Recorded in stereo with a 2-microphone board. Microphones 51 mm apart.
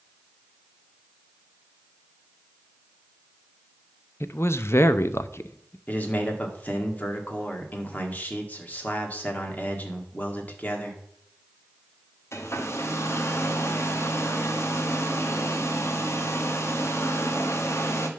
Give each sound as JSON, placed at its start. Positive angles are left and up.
{"t": 4.2, "sound": "a man speaking", "side_deg": 55, "distance_m": 0.6}
{"t": 5.9, "sound": "a man speaking", "side_deg": 30, "distance_m": 1.8}
{"t": 12.3, "sound": "a hair dryer", "side_deg": 60, "distance_m": 1.1}